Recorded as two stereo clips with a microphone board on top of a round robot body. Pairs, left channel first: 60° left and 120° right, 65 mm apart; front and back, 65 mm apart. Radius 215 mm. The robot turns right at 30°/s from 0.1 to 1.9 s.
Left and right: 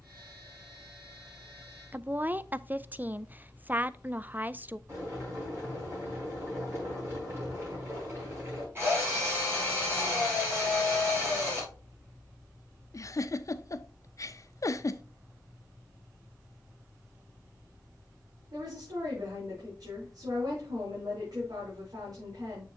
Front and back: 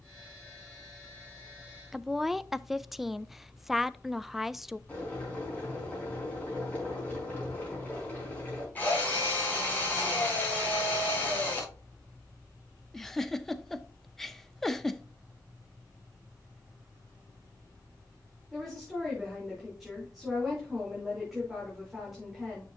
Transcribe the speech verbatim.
A boy of fifteen sat on a high stool. There was a story behind the picture, so I went home and let it drip out of a fountain pen.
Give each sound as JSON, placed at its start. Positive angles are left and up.
{"t": 1.9, "sound": "a woman speaking", "azimuth_deg": -100, "distance_m": 0.6}
{"t": 4.9, "sound": "boiling", "azimuth_deg": -70, "distance_m": 5.0}
{"t": 8.8, "sound": "a drill", "azimuth_deg": -65, "distance_m": 4.5}
{"t": 12.9, "sound": "a giggle", "azimuth_deg": 85, "distance_m": 0.9}
{"t": 18.5, "sound": "a woman speaking", "azimuth_deg": -95, "distance_m": 4.0}